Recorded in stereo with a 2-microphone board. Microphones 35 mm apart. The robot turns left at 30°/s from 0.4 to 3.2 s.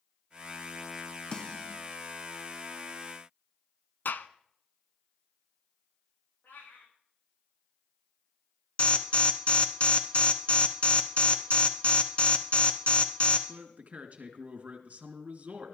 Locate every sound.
1.3 s a snare drum: 30° left (ahead or behind), 2 m; by 1.8 s 40° left (ahead or behind), 2 m
4.0 s a gunshot: 70° left (ahead or behind), 0.8 m
6.4 s a cat meowing: 65° left (ahead or behind), 8.5 m
8.8 s an alarm: 40° left (ahead or behind), 1.9 m
13.5 s a man speaking: 45° right (ahead or behind), 3.5 m